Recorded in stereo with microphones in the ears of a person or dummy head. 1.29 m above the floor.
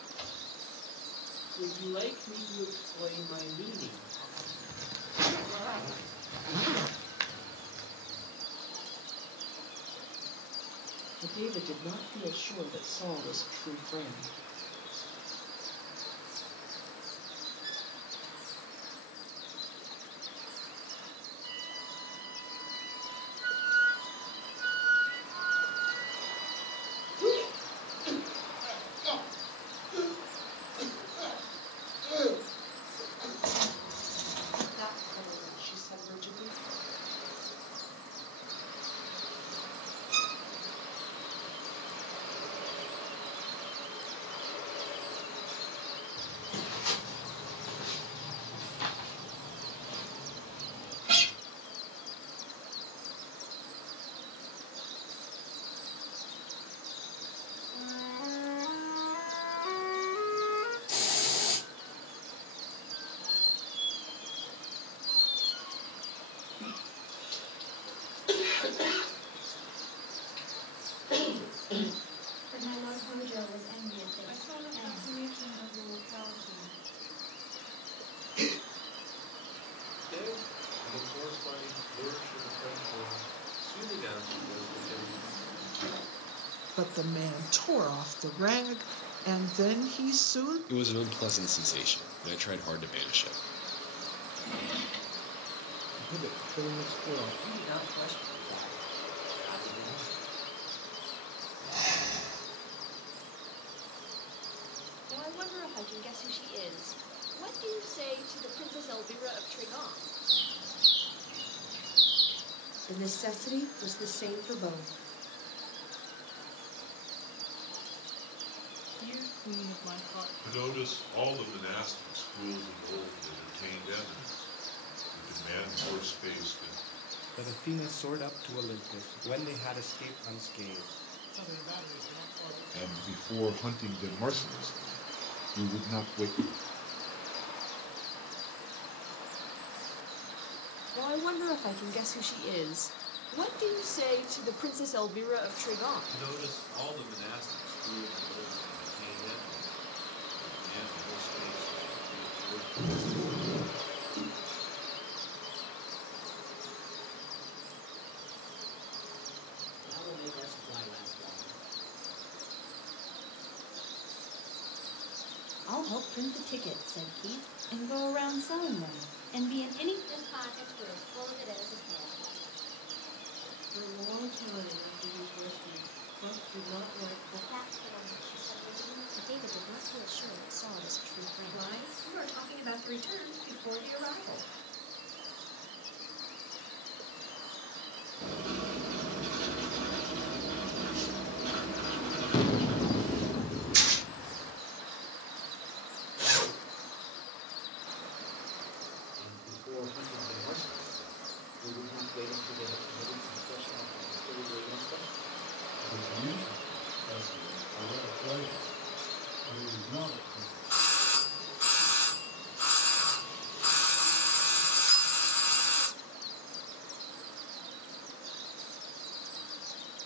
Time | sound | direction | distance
0.2 | an alarm clock | centre (ahead or behind) | 3.5 m
1.6 | a man speaking | 25° left (ahead or behind) | 1.6 m
4.4 | a zipper | 20° right (ahead or behind) | 0.8 m
11.2 | a woman speaking | 25° left (ahead or behind) | 1.2 m
17.6 | a squeak | 25° right (ahead or behind) | 0.7 m
21.4 | a flute | 20° right (ahead or behind) | 1.0 m
27.2 | a shout | centre (ahead or behind) | 3.5 m
33.4 | writing | 65° right (ahead or behind) | 1.0 m
34.8 | a woman speaking | 55° left (ahead or behind) | 2.5 m
40.1 | a violin | 70° right (ahead or behind) | 0.5 m
46.2 | footsteps | 60° left (ahead or behind) | 3 m
51.1 | a guitar | 35° right (ahead or behind) | 2 m
57.7 | a flute | 65° left (ahead or behind) | 0.6 m
60.9 | a hiss | 50° left (ahead or behind) | 1.2 m
62.9 | a squeak | 5° left (ahead or behind) | 3.5 m
66.6 | a cough | 30° left (ahead or behind) | 2.5 m
72.5 | a woman speaking | 10° right (ahead or behind) | 3 m
74.2 | a woman speaking | 10° right (ahead or behind) | 1.9 m
78.4 | a gasp | 60° right (ahead or behind) | 2.5 m
80.1 | a man speaking | centre (ahead or behind) | 3.5 m
84.3 | a drawer | 60° right (ahead or behind) | 2.5 m
86.8 | a woman speaking | 85° right | 0.6 m
90.7 | a man speaking | 40° left (ahead or behind) | 0.6 m
94.3 | a drawer | 5° left (ahead or behind) | 3.5 m
96.0 | a man speaking | 20° right (ahead or behind) | 0.6 m
97.4 | a man speaking | 65° left (ahead or behind) | 1.3 m
101.6 | breathing | 25° right (ahead or behind) | 3 m
105.1 | a woman speaking | centre (ahead or behind) | 1.2 m
110.3 | a bird | 30° right (ahead or behind) | 1.7 m
112.9 | a woman speaking | 45° left (ahead or behind) | 1.0 m
119.0 | a woman speaking | 85° left | 1.0 m
120.4 | a man speaking | 80° left | 2 m
125.8 | a gunshot | 25° right (ahead or behind) | 2 m
127.4 | a man speaking | 45° left (ahead or behind) | 0.7 m
131.3 | a man speaking | 75° right (ahead or behind) | 0.7 m
132.7 | a man speaking | 10° left (ahead or behind) | 0.7 m
136.4 | a whoosh | 5° right (ahead or behind) | 0.7 m
140.9 | a woman speaking | 65° left (ahead or behind) | 0.7 m
146.1 | a man speaking | 80° left | 2.5 m
152.8 | a zipper | 15° right (ahead or behind) | 3 m
154.2 | knocking | 80° right | 1.0 m
159.9 | a man speaking | 60° left (ahead or behind) | 1.8 m
165.7 | a woman speaking | 35° left (ahead or behind) | 0.9 m
170.1 | a woman speaking | 5° right (ahead or behind) | 1.8 m
173.7 | a woman speaking | 50° right (ahead or behind) | 1.4 m
177.5 | a woman speaking | 85° left | 1.9 m
179.2 | a woman speaking | 80° right | 0.8 m
181.5 | a woman speaking | 70° right (ahead or behind) | 2.0 m
188.2 | writing | 45° right (ahead or behind) | 1.4 m
192.3 | an explosion | 20° left (ahead or behind) | 0.6 m
193.7 | tearing paper | 60° right (ahead or behind) | 1.2 m
196.2 | a zipper | 15° right (ahead or behind) | 3 m
199.2 | a man speaking | centre (ahead or behind) | 3.5 m
205.8 | a man speaking | 10° right (ahead or behind) | 3 m
210.7 | a doorbell | 10° left (ahead or behind) | 1.0 m
214.9 | a bell | 20° left (ahead or behind) | 1.2 m